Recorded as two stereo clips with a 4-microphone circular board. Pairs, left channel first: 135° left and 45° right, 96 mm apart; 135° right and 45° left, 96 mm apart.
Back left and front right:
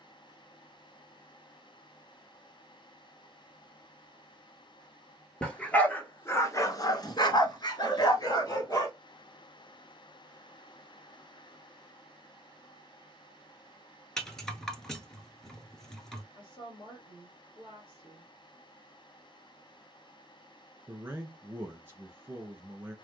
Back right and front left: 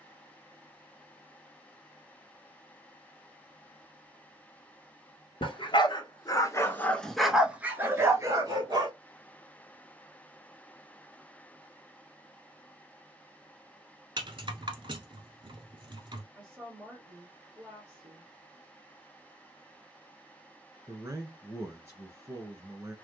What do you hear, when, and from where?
5.4 s a dog barking: 145° right, 1.1 m; by 8.9 s 85° left, 1.3 m
14.2 s a rattle: 50° left, 0.8 m
16.4 s a woman speaking: 120° left, 1.8 m
20.9 s a man speaking: 10° left, 1.6 m